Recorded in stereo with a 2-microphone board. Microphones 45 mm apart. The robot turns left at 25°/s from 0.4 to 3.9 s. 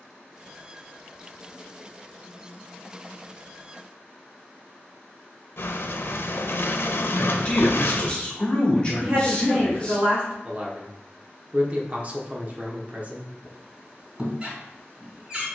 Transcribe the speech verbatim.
Dear Mister Scrooge, are He you hasn't changed for the serious? last Elaborate. Wrote the apostle from his Roman prison.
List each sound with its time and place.
5.6 s breathing: 60° left (ahead or behind), 0.5 m
7.1 s a man speaking: 25° left (ahead or behind), 1.3 m
9.0 s a woman speaking: 50° right (ahead or behind), 1.7 m
10.4 s a man speaking: 30° right (ahead or behind), 0.9 m
13.4 s a squeak: 20° right (ahead or behind), 2.0 m